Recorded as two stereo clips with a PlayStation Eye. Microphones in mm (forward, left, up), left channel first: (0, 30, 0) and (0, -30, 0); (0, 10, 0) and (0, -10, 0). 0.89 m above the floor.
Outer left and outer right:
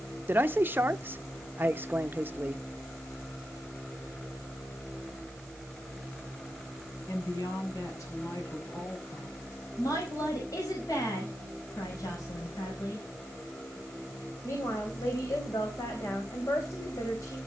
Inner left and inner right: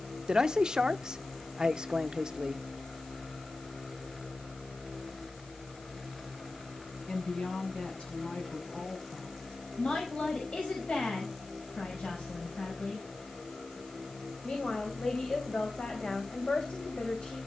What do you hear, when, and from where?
0.3 s a man speaking: 35° right (ahead or behind), 0.9 m
7.1 s a woman speaking: 65° left (ahead or behind), 8.5 m
9.8 s a woman speaking: 80° left, 5.5 m
14.4 s a woman speaking: 60° left (ahead or behind), 4 m